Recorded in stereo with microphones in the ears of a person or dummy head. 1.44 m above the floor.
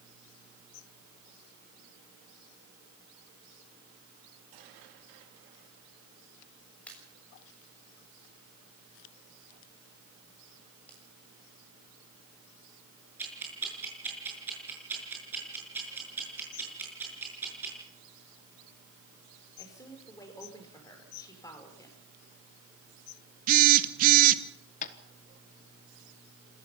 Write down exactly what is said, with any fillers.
The way opened for her, she followed him.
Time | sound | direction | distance
6.9 | a pop | 5° left (ahead or behind) | 7.5 m
13.2 | ticking | 15° right (ahead or behind) | 7 m
19.6 | a woman speaking | 15° left (ahead or behind) | 5.5 m
23.5 | a phone buzzing | 50° right (ahead or behind) | 1.2 m
24.8 | tapping | 40° left (ahead or behind) | 1.4 m